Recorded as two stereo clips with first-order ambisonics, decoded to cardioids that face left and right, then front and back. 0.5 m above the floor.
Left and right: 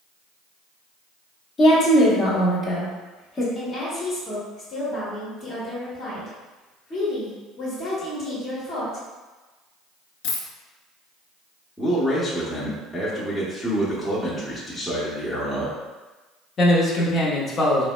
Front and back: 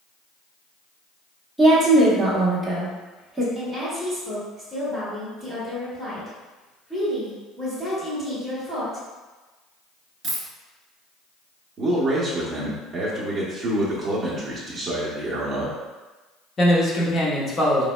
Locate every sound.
1.6 s a woman speaking: 85° left, 0.9 m
3.5 s a woman speaking: 95° left, 1.2 m
10.2 s a dropped coin: 105° left, 0.9 m
11.8 s a man speaking: 170° left, 0.7 m
16.6 s a man speaking: 50° left, 0.8 m